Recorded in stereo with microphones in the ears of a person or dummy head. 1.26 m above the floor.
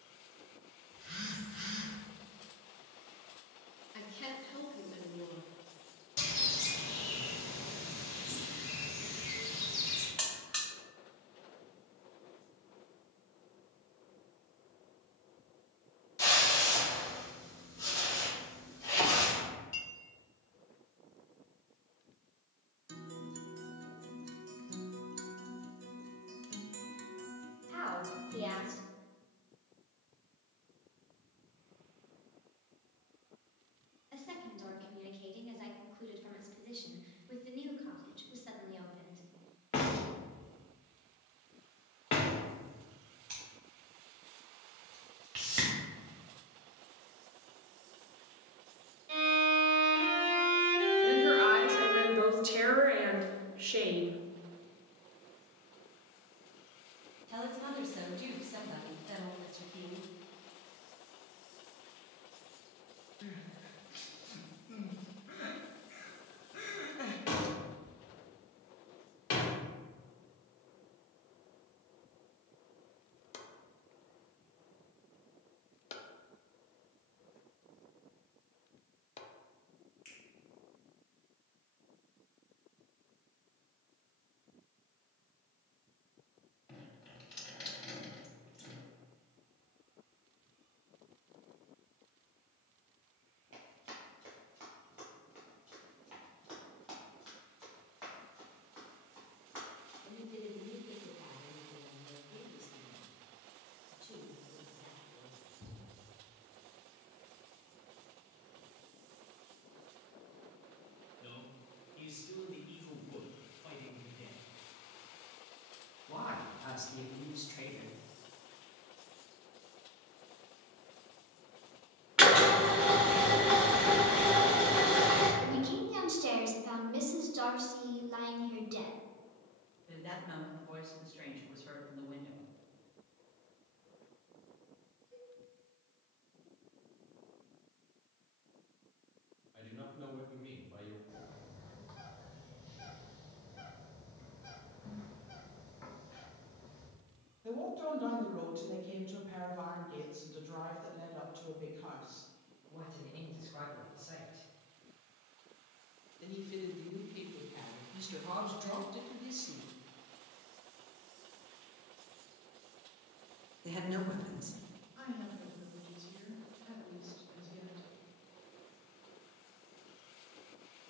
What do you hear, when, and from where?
0.9 s a phone buzzing: centre (ahead or behind), 1.5 m
3.9 s a woman speaking: 45° left (ahead or behind), 0.7 m
6.2 s a bird: 45° left (ahead or behind), 1.4 m
10.2 s a buzzer: 5° left (ahead or behind), 0.6 m
16.2 s a whoosh: 20° left (ahead or behind), 1.2 m
19.7 s a clink: 15° left (ahead or behind), 0.9 m
22.9 s a guitar: 55° right (ahead or behind), 0.5 m
27.7 s a woman speaking: 10° right (ahead or behind), 1.6 m
34.1 s a woman speaking: centre (ahead or behind), 1.5 m
39.7 s a door slam: 30° left (ahead or behind), 0.6 m
43.3 s scissors: 30° right (ahead or behind), 0.9 m
45.4 s a whoosh: 25° right (ahead or behind), 0.9 m
49.1 s a violin: 40° right (ahead or behind), 0.7 m
51.0 s a woman speaking: 45° right (ahead or behind), 0.5 m
57.3 s a woman speaking: 20° right (ahead or behind), 1.1 m
63.2 s crying: 55° left (ahead or behind), 0.6 m
67.3 s a door slam: 70° left (ahead or behind), 1.3 m
73.3 s chopping: 35° left (ahead or behind), 0.5 m
80.0 s a finger snap: 45° left (ahead or behind), 1.3 m
86.7 s dripping: 25° left (ahead or behind), 1.9 m
93.5 s running footsteps: 15° right (ahead or behind), 1.3 m; by 100.0 s 5° left (ahead or behind), 4 m
100.0 s a woman speaking: 15° left (ahead or behind), 1.9 m
105.6 s a thud: 15° left (ahead or behind), 1.3 m
111.2 s a man speaking: 65° left (ahead or behind), 1.0 m
116.1 s a woman speaking: 70° left (ahead or behind), 1.0 m
122.2 s a drill: centre (ahead or behind), 1.0 m
125.4 s a woman speaking: 75° right (ahead or behind), 0.5 m
129.9 s a woman speaking: 10° left (ahead or behind), 1.7 m
135.1 s a cowbell: 10° right (ahead or behind), 1.3 m
139.5 s a man speaking: 5° left (ahead or behind), 1.9 m
141.1 s a bird: 15° left (ahead or behind), 0.6 m
147.4 s a woman speaking: 10° right (ahead or behind), 1.5 m
152.7 s a man speaking: 10° left (ahead or behind), 1.5 m
156.2 s a woman speaking: 50° left (ahead or behind), 0.8 m
157.9 s a woman speaking: 30° right (ahead or behind), 1.0 m
163.6 s a woman speaking: 25° right (ahead or behind), 0.8 m
164.9 s a woman speaking: 5° right (ahead or behind), 1.2 m